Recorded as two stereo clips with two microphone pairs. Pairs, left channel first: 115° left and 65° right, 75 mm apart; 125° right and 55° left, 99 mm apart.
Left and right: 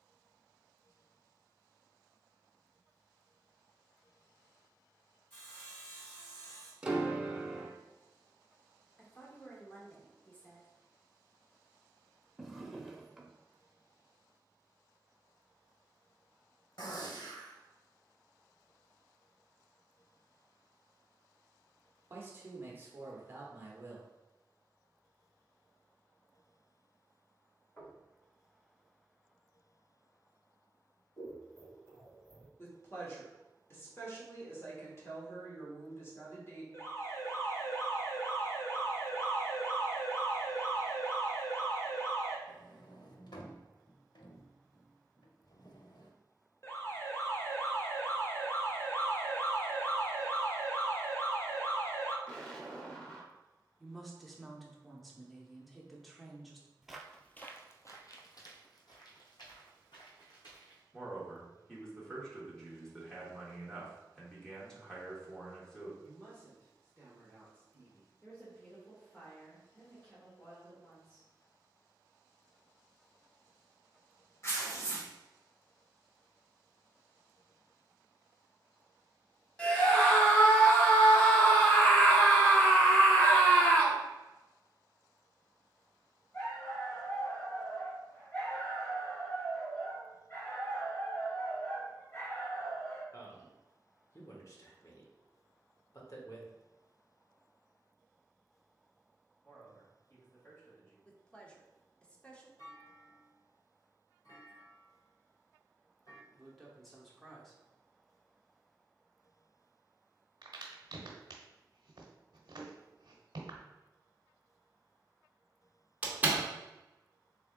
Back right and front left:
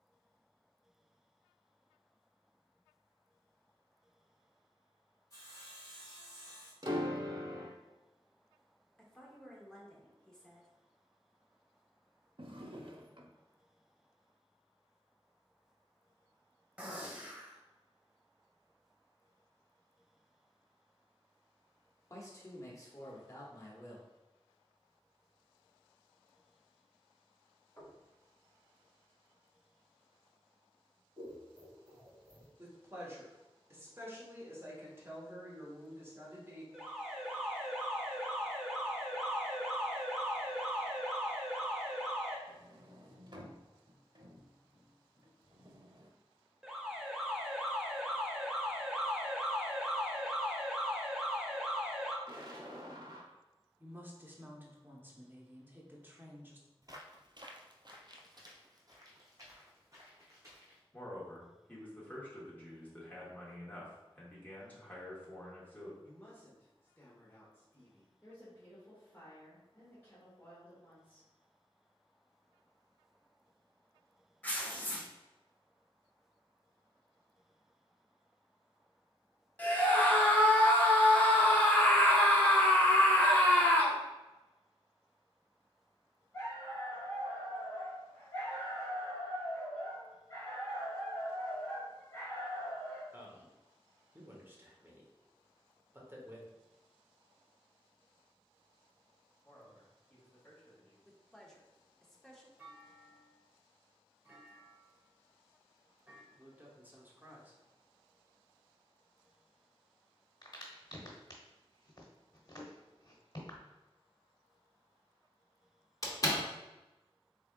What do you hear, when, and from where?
5.3 s sawing: straight behind, 2 m
6.8 s a piano: 15° left, 0.6 m
9.0 s a woman speaking: 160° left, 1.1 m
12.4 s a drawer: 25° left, 0.5 m
16.8 s a gunshot: 130° left, 0.9 m
22.1 s a man speaking: 100° right, 1.1 m
27.8 s knocking: 175° left, 1.9 m
31.2 s scissors: 100° left, 1.3 m
32.6 s a woman speaking: 100° left, 1.3 m
36.7 s an alarm: 135° left, 1.0 m
42.5 s a sliding door: 95° left, 0.6 m
46.6 s an alarm: 135° left, 0.7 m
52.3 s an explosion: 50° left, 1.1 m
53.8 s a woman speaking: 25° left, 0.7 m
56.8 s footsteps: 20° left, 0.6 m; by 60.8 s 115° left, 2 m
60.9 s a man speaking: 175° right, 1.1 m
66.0 s a man speaking: 175° left, 1.0 m
68.2 s a woman speaking: straight behind, 1.5 m
74.4 s tearing paper: 165° left, 1.2 m
79.6 s a scream: 175° left, 1.0 m
86.3 s a dog barking: 175° left, 1.9 m
93.1 s a man speaking: 115° left, 1.0 m
99.4 s a man speaking: 165° left, 2 m
101.0 s a woman speaking: 160° left, 0.7 m
102.6 s a clunk: 125° left, 1.7 m
106.3 s a man speaking: 30° left, 1.0 m
110.4 s a crack: 80° right, 1.1 m
116.0 s a door slam: 115° right, 0.8 m